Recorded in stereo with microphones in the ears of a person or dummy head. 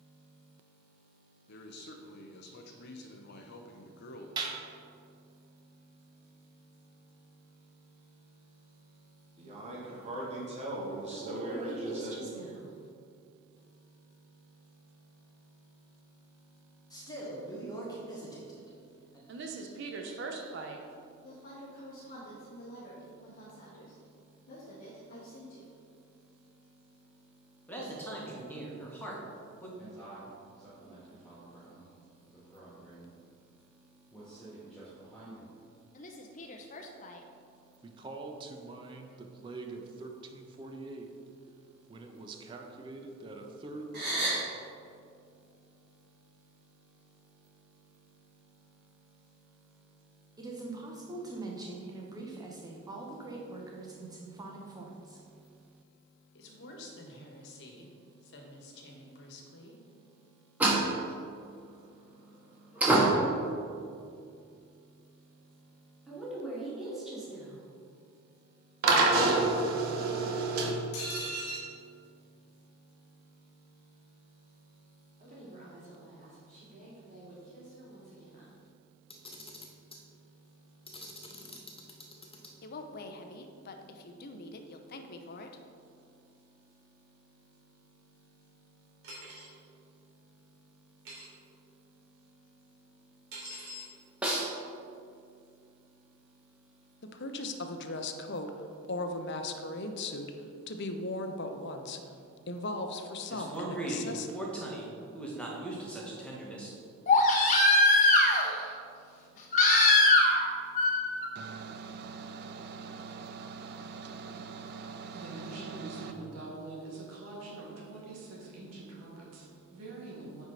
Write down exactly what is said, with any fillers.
There is certainly as much reason in my helping the girl. The eye could hardly tell when the snowy ridges and... Still, New York he visited. And this is Peter's first flight. You'll find a correspondence in the library with Von Saunders. Most of it I've seen to. But as the time drew near, her heart quickened. As I supplemented Father Brown with a corroborator, was sitting just behind me. And this is Peter's first flight. We called to mind the plague of thirteen forty-eight, when it was calculated that a third... It is impossible to mention in a brief essay all the great workers in symphonic forms. It's worse than heresy, said Miss Cheney briskly. I wonder where he is just now. Opening her eyes at last, she begged that they would kiss her once again. It won't weigh heavy, but if you do need it, you'll thank me for it. The purchase of a dress coat or of a masquerade suit to be worn but once involves for some necessity. Poor Tunny, who is not used to such tenderness.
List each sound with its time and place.
1.5 s a man speaking: 55° left (ahead or behind), 0.8 m
4.4 s a clap: 20° right (ahead or behind), 1.2 m
9.4 s a man speaking: 35° right (ahead or behind), 2.5 m
11.1 s a woman speaking: 40° right (ahead or behind), 3 m
16.9 s a man speaking: 20° left (ahead or behind), 1.9 m
19.3 s a woman speaking: 65° right (ahead or behind), 1.1 m
21.2 s a woman speaking: 45° left (ahead or behind), 1.9 m
27.7 s a man speaking: 10° left (ahead or behind), 1.6 m
29.8 s a man speaking: 10° left (ahead or behind), 2 m
35.9 s a woman speaking: 50° left (ahead or behind), 0.7 m
37.8 s a man speaking: 20° right (ahead or behind), 0.9 m
43.9 s a gasp: 50° right (ahead or behind), 2.5 m
50.4 s a woman speaking: 20° right (ahead or behind), 1.2 m
56.4 s a woman speaking: 75° left (ahead or behind), 1.4 m
60.6 s a door slam: 5° right (ahead or behind), 1.2 m
66.1 s a woman speaking: centre (ahead or behind), 2.5 m
68.8 s a drill: 50° right (ahead or behind), 1.6 m
70.9 s dishes clattering: 55° left (ahead or behind), 1.8 m
75.2 s a woman speaking: 45° right (ahead or behind), 2.5 m
79.1 s a camera shutter: 25° left (ahead or behind), 0.7 m
82.6 s a woman speaking: 65° left (ahead or behind), 0.7 m
89.0 s cutlery clinking: 60° right (ahead or behind), 2.5 m
94.2 s a snare drum: centre (ahead or behind), 0.8 m
97.0 s a woman speaking: 65° left (ahead or behind), 0.8 m
103.3 s a man speaking: 5° left (ahead or behind), 1.5 m
107.1 s a baby crying: 55° left (ahead or behind), 1.0 m
111.3 s a microwave: 55° right (ahead or behind), 0.6 m
115.1 s a woman speaking: 80° right, 2 m